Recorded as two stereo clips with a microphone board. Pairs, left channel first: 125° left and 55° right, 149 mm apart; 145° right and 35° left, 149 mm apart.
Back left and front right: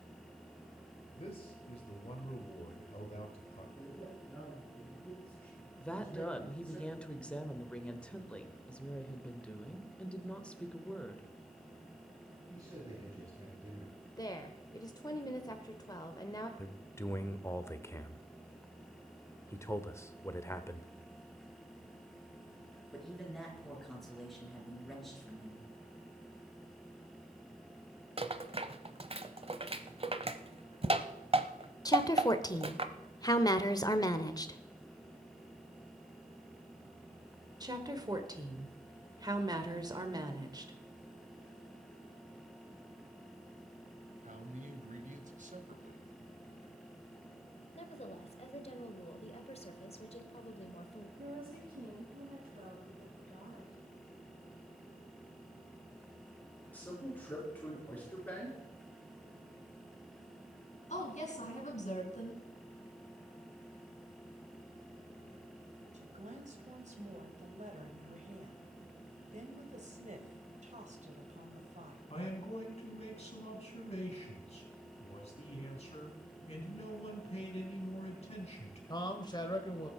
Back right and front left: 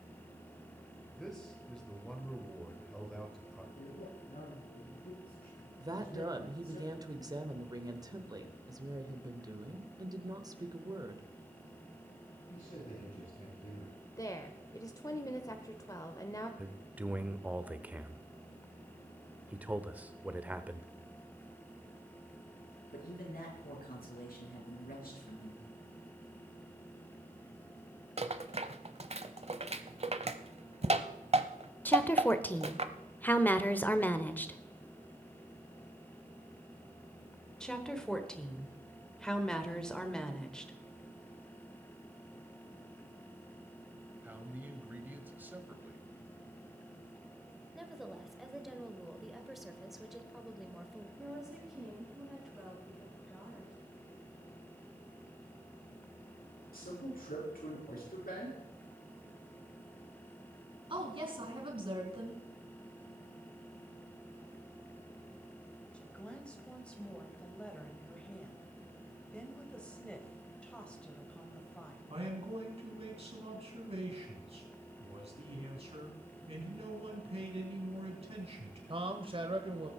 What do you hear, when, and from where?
1.1 s a man speaking: 125° left, 1.9 m
3.7 s a man speaking: 150° right, 8 m
5.8 s a woman speaking: 50° left, 1.2 m
12.5 s a man speaking: 115° right, 5 m
14.2 s a woman speaking: 165° left, 1.0 m
16.6 s a man speaking: 95° left, 0.8 m
22.9 s a man speaking: 145° right, 5 m
28.2 s a rattle: 10° right, 0.9 m
31.9 s a woman speaking: 150° left, 0.9 m
37.6 s a woman speaking: 65° right, 1.5 m
44.2 s a man speaking: 40° right, 1.5 m
47.8 s a woman speaking: 120° left, 1.5 m
51.2 s a woman speaking: 55° right, 4 m
56.7 s a man speaking: 155° right, 5.5 m
60.9 s a woman speaking: 90° left, 4 m
65.9 s a woman speaking: 65° right, 2 m
72.1 s a man speaking: 80° left, 4.5 m
78.9 s a man speaking: 75° left, 1.3 m